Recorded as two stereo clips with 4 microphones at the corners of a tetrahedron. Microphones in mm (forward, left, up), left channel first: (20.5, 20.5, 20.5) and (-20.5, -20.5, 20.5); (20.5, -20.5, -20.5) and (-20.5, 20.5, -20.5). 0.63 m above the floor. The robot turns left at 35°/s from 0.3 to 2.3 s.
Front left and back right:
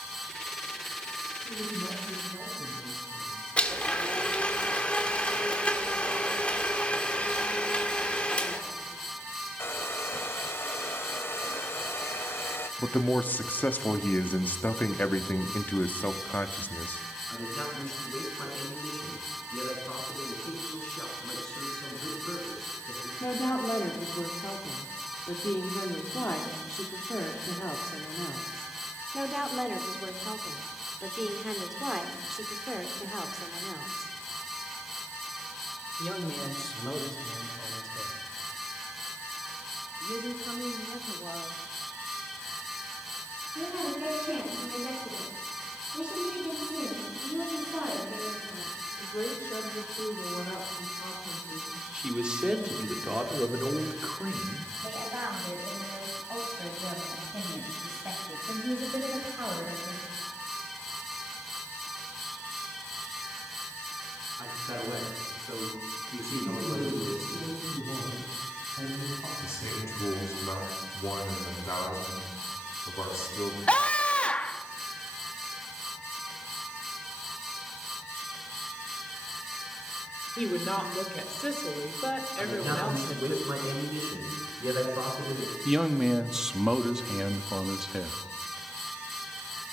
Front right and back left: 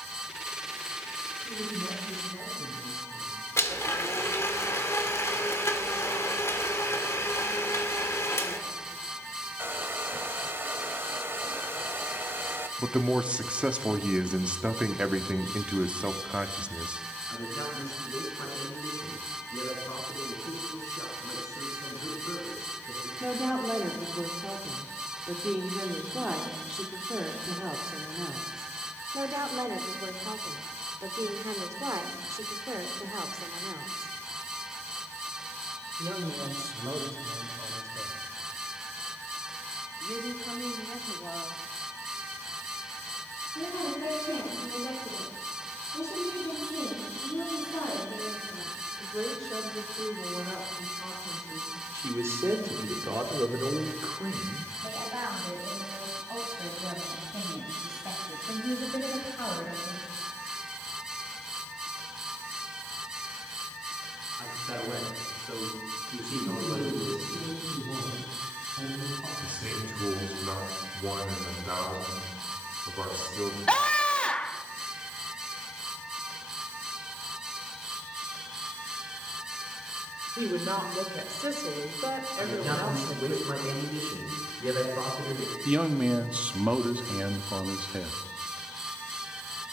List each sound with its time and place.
1.4 s a woman speaking: 5° right, 9.5 m; by 3.4 s 35° right, 9.5 m
3.6 s a blender: 20° right, 2.0 m
9.6 s a hair dryer: 90° left, 1.0 m
12.8 s a man speaking: 80° left, 1.0 m
17.3 s a man speaking: 35° right, 5.5 m
23.2 s a woman speaking: 65° left, 1.7 m
29.1 s a woman speaking: 140° left, 1.6 m
36.0 s a man speaking: 125° left, 2 m
40.0 s a woman speaking: 95° right, 1.4 m
43.5 s a woman speaking: 65° right, 7.5 m
49.0 s a woman speaking: 55° left, 3 m
51.9 s a man speaking: 155° left, 1.9 m
54.8 s a woman speaking: 175° left, 3.5 m
58.5 s a woman speaking: 90° right, 2.5 m
64.4 s a man speaking: 150° right, 8.5 m
66.4 s a woman speaking: 95° right, 4.5 m
69.4 s a man speaking: 70° left, 6 m
73.7 s a scream: straight ahead, 0.7 m
80.4 s a woman speaking: 120° left, 1.9 m
82.4 s a man speaking: 175° right, 9 m
85.7 s a man speaking: 155° left, 0.8 m